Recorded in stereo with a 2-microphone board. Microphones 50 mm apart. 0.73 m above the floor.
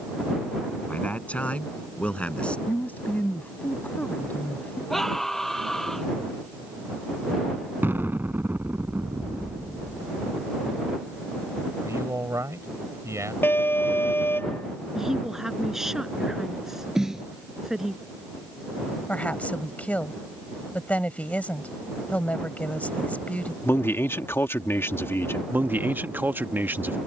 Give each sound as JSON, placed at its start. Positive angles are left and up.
{"t": 0.9, "sound": "a man speaking", "side_deg": 25}
{"t": 2.7, "sound": "a woman speaking", "side_deg": 35}
{"t": 4.9, "sound": "a scream", "side_deg": 5}
{"t": 7.8, "sound": "an explosion", "side_deg": -45}
{"t": 11.8, "sound": "a man speaking", "side_deg": -75}
{"t": 13.4, "sound": "an alarm", "side_deg": 45}
{"t": 14.9, "sound": "a woman speaking", "side_deg": -10}
{"t": 16.9, "sound": "a snare drum", "side_deg": -10}
{"t": 19.1, "sound": "a woman speaking", "side_deg": 25}
{"t": 23.6, "sound": "a man speaking", "side_deg": 50}
{"t": 25.5, "sound": "a man speaking", "side_deg": -40}